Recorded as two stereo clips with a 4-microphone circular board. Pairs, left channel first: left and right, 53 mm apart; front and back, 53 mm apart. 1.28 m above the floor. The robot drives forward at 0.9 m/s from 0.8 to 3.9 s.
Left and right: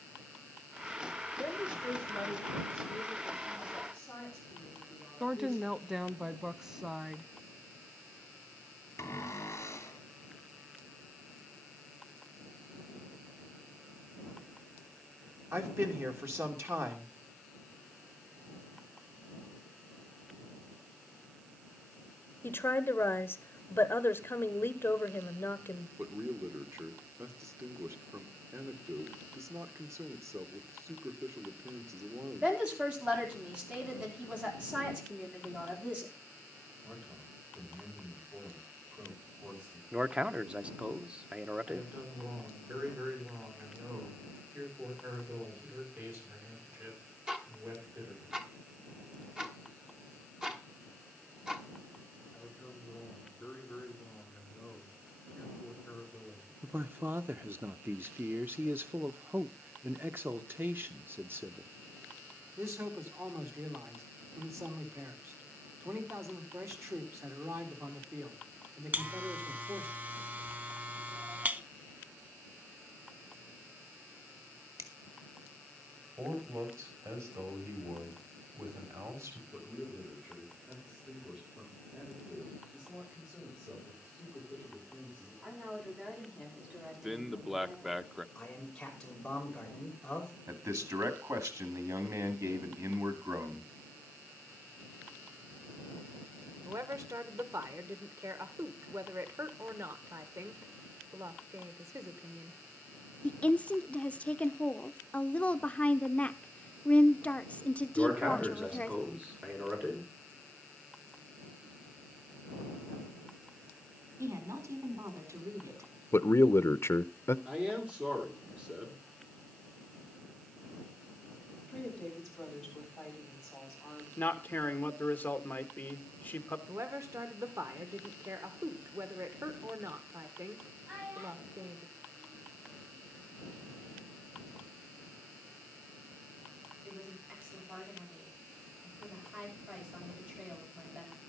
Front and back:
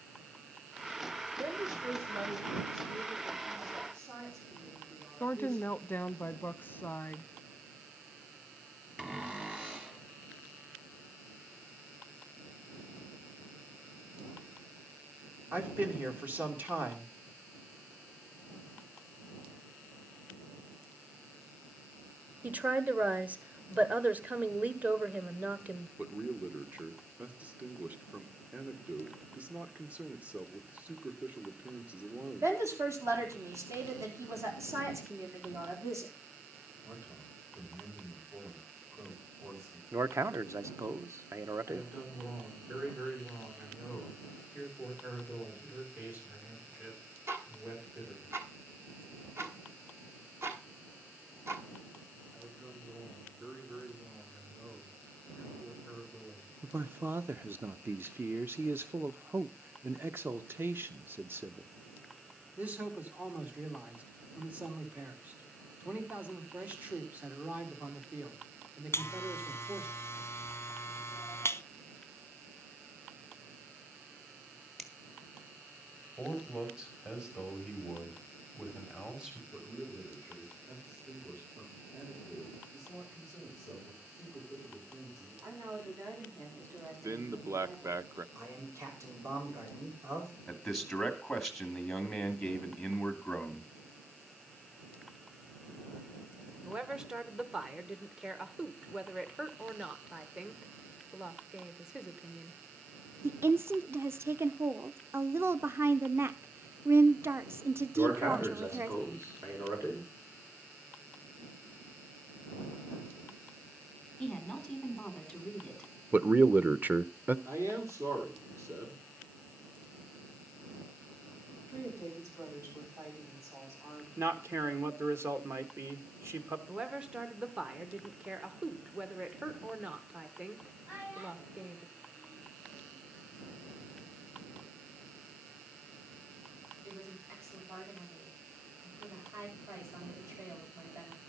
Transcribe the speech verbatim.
Thornton Meltdown by Buck's Side. I've been here for some time. He tried to rise, but others coming leaped over him and knocked him. But real literature, as distinguished from anecdote, does not concern itself with superficial appearances alone. Benda's first letter to me stated that he was at the science community on a visit. Your counters, I suppose. I interrupted. I've done wrong, very, very wrong, I know. Heretofore Arabella hid her face in her handkerchief and wept bitterly. I've done wrong, very, very wrong, I know. Heretofore Arabella. But my father has not these fears. He is full of hope and exultation, said Sybil. This hope was almost realized when it suddenly perished. Twenty thousand fresh troops had arrived upon the field, and the Confederates were forced. Ford looked as though he would, with an ounce but real literature, as distinguished from anecdote, does not concern itself with superficial appearances. I'm now at the Garden Head at direct. Then the black background. I am Captain Baumgarten of. At this direct question, the young man gave an inward groan. Whoever started the fire didn't care a hoot whether it hurt or not, I think. Bluff gave us his opinion. The instant it has taken hold, a little behind the neck, Rim darts into deep water. Your counters, I suppose. I interrupted. He had not even bothered to read it. But real literature. I am sorry, he said. Three of David's brothers were fighting in Saul's army. Not caring what the result might be, she put. Whoever started the fire didn't care a hoot whether it hurt or not, I think. Bluff gave it. It was an excellent bargain I made. I put a high price on the betrayal of my benefit.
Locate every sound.
1.4 s a woman speaking: 145° left, 1.3 m; by 5.7 s 170° left, 3.5 m
5.2 s a woman speaking: 15° right, 0.5 m
9.0 s a cupboard door: 115° left, 1.8 m
15.5 s a man speaking: 130° right, 2.5 m
22.4 s a woman speaking: 125° left, 0.9 m
26.0 s a man speaking: 120° right, 1.4 m
32.4 s a woman speaking: 160° right, 4 m
36.8 s a man speaking: 155° right, 7.5 m
39.9 s a man speaking: 160° right, 0.6 m
41.7 s a man speaking: 125° right, 8 m
47.3 s ticking: 165° right, 1.3 m
52.3 s a man speaking: straight behind, 10 m
56.6 s a man speaking: 140° right, 0.6 m
62.6 s a man speaking: 125° right, 2.5 m
68.9 s a buzzer: 35° right, 0.5 m
74.8 s a finger snap: 90° right, 1.8 m
76.2 s a man speaking: 100° right, 6 m
79.5 s a man speaking: 160° right, 7.5 m
85.4 s a woman speaking: 160° right, 9 m
86.9 s a man speaking: 170° right, 0.7 m
88.3 s a man speaking: 170° left, 5.5 m
90.5 s a man speaking: 85° right, 2.5 m
96.7 s a woman speaking: 105° right, 1.3 m
103.2 s a woman speaking: 155° left, 0.7 m
107.9 s a man speaking: 155° right, 5 m
114.2 s a woman speaking: 85° right, 4 m
116.1 s a man speaking: 125° left, 0.6 m
117.5 s a man speaking: 160° right, 3.5 m
121.7 s a woman speaking: straight behind, 8.5 m
124.2 s a man speaking: 150° left, 1.4 m
126.7 s a woman speaking: 115° right, 1.3 m
130.9 s a child speaking: 135° right, 7 m
136.8 s a woman speaking: 150° right, 7.5 m